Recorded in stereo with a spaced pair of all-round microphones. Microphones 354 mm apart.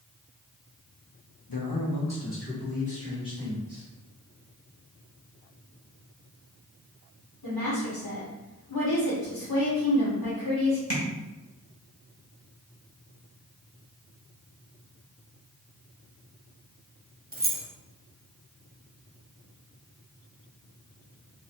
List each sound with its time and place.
1.5 s a man speaking: 75° left (ahead or behind), 0.9 m; by 3.9 s 5° left (ahead or behind), 2 m
7.4 s a woman speaking: 65° left (ahead or behind), 1.4 m
10.9 s tapping: 40° left (ahead or behind), 1.4 m
17.3 s keys jangling: 25° right (ahead or behind), 0.7 m